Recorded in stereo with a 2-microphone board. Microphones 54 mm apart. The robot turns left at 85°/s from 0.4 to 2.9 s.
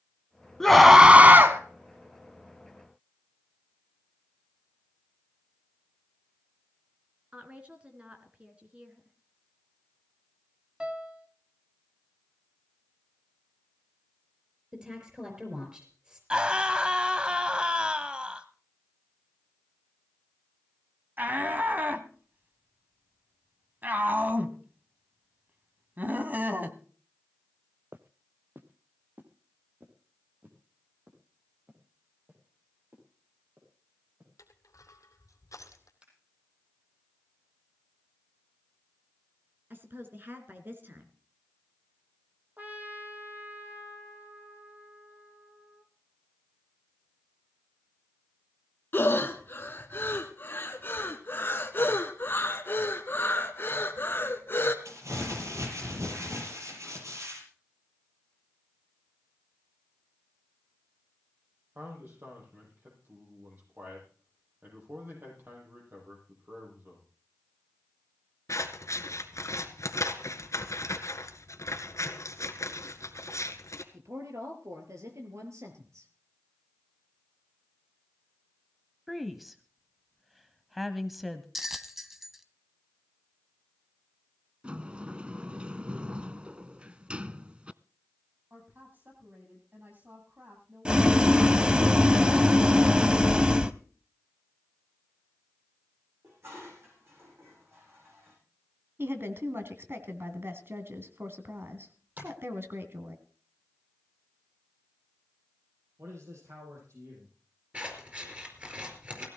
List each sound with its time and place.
0.6 s a scream: 10° left, 1.7 m; by 1.6 s 75° right, 1.7 m
7.3 s a woman speaking: 20° right (ahead or behind), 3 m
10.8 s a piano: 15° right (ahead or behind), 2.0 m
14.7 s a woman speaking: 25° right (ahead or behind), 4.5 m
16.3 s a scream: 20° right (ahead or behind), 1.0 m
21.2 s a shout: 35° right (ahead or behind), 1.6 m
27.9 s footsteps: 40° right (ahead or behind), 0.9 m; by 34.3 s 35° right (ahead or behind), 10 m
34.4 s crushing: 80° left, 2.5 m
36.0 s scissors: 20° right (ahead or behind), 7.5 m
39.7 s a woman speaking: 35° right (ahead or behind), 3 m
42.6 s a trumpet: 35° right (ahead or behind), 2 m
48.9 s breathing: 40° left (ahead or behind), 1.9 m
54.9 s crumpling: 65° right (ahead or behind), 6.5 m
61.8 s a man speaking: 40° right (ahead or behind), 8.5 m
68.5 s scissors: 70° left (ahead or behind), 1.8 m
73.9 s a woman speaking: 65° right (ahead or behind), 4.5 m
79.1 s a woman speaking: centre (ahead or behind), 1.0 m
81.5 s a bell: 5° right (ahead or behind), 1.1 m
84.6 s a sliding door: 25° right (ahead or behind), 0.5 m
88.5 s a woman speaking: 40° right (ahead or behind), 9.5 m
90.8 s boiling: 20° right (ahead or behind), 0.8 m
96.2 s dishes clattering: 50° right (ahead or behind), 8 m
99.0 s a woman speaking: 45° right (ahead or behind), 2.0 m
102.2 s tapping: 40° right (ahead or behind), 7.5 m
106.0 s a man speaking: 60° right (ahead or behind), 7.5 m
107.7 s scissors: 25° right (ahead or behind), 4.5 m